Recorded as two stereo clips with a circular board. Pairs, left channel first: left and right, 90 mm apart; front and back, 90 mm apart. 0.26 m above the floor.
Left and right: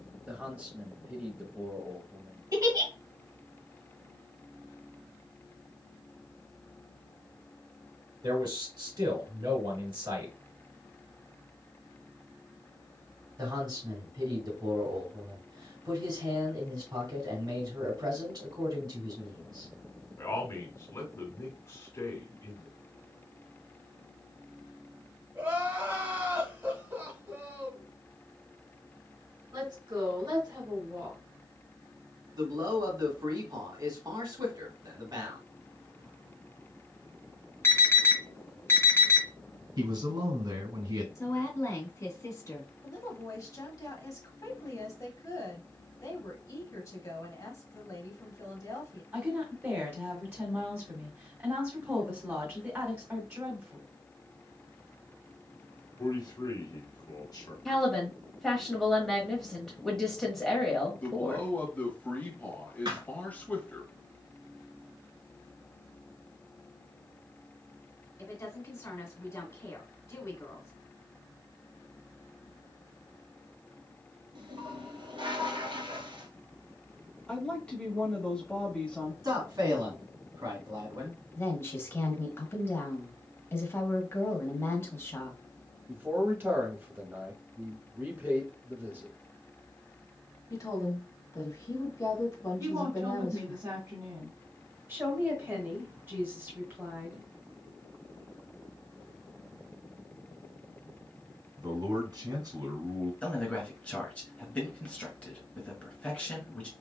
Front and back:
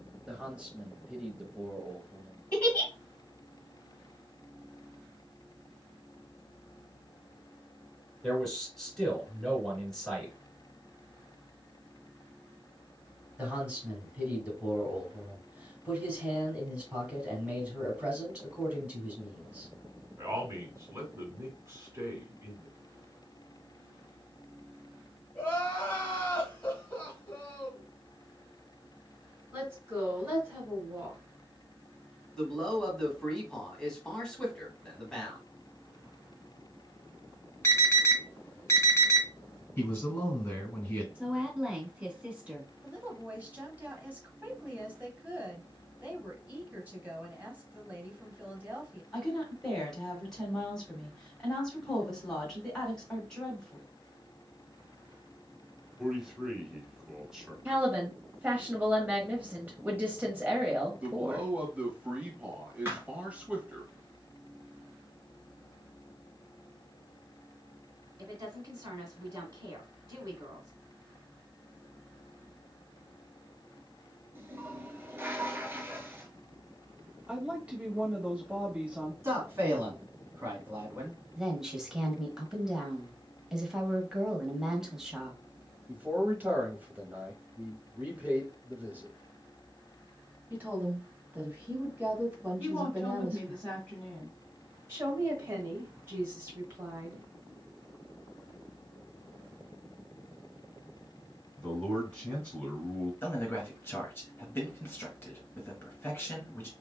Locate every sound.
0.3 s a man speaking: 130° right, 0.9 m
2.5 s a giggle: 70° right, 2 m
8.2 s a man speaking: 85° right, 1.8 m
13.4 s a man speaking: 110° right, 2 m
20.2 s a man speaking: 135° left, 1.6 m
25.4 s crying: 50° right, 1.3 m
29.5 s a woman speaking: 105° right, 2.5 m
32.4 s a man speaking: 80° right, 1.6 m
37.6 s an alarm: 45° left, 1.4 m
39.8 s a man speaking: 65° right, 2 m
41.1 s a woman speaking: 115° left, 1.9 m
42.8 s a woman speaking: 115° left, 1.4 m
49.1 s a woman speaking: 75° right, 1.5 m
56.0 s a man speaking: 95° left, 1.3 m
57.6 s a woman speaking: 160° left, 1.1 m
61.0 s a man speaking: 130° left, 1.1 m
62.9 s a thud: 115° right, 1.3 m
68.2 s a woman speaking: 130° left, 1.7 m
74.3 s a toilet flushing: 115° right, 0.7 m
77.3 s a woman speaking: 140° left, 1.5 m
79.2 s a man speaking: 120° right, 1.8 m
81.3 s a woman speaking: 105° left, 1.0 m
85.9 s a man speaking: 130° right, 1.1 m
90.5 s a woman speaking: 120° left, 1.4 m
92.6 s a woman speaking: 70° right, 1.3 m
94.9 s a woman speaking: 135° right, 1.8 m
101.6 s a man speaking: 70° right, 2 m
103.2 s a man speaking: 30° left, 1.7 m